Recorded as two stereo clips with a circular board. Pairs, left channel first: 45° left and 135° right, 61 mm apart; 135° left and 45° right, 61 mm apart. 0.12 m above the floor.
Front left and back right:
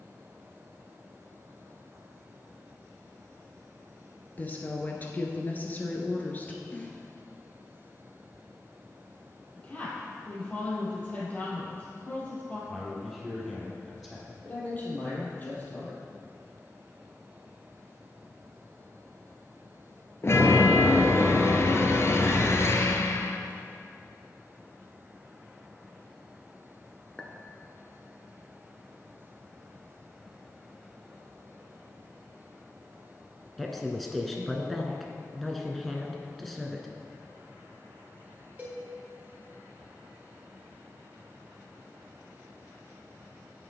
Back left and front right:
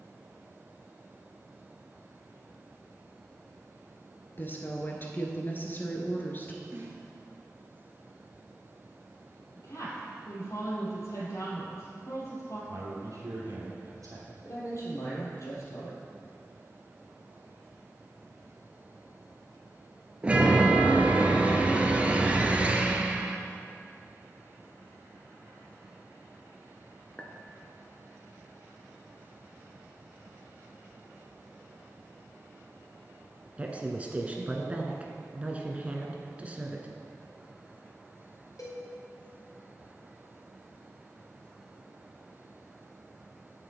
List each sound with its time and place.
4.4 s a woman speaking: 95° left, 1.5 m
6.7 s a snare drum: 10° right, 1.5 m
9.6 s a woman speaking: 110° left, 3 m
12.7 s a man speaking: 40° right, 3 m
14.4 s a man speaking: 110° left, 3 m
20.2 s a chime: 15° left, 0.9 m
27.2 s a clink: 105° left, 0.9 m
33.6 s a woman speaking: 40° right, 1.1 m
38.6 s a cowbell: 165° left, 2.5 m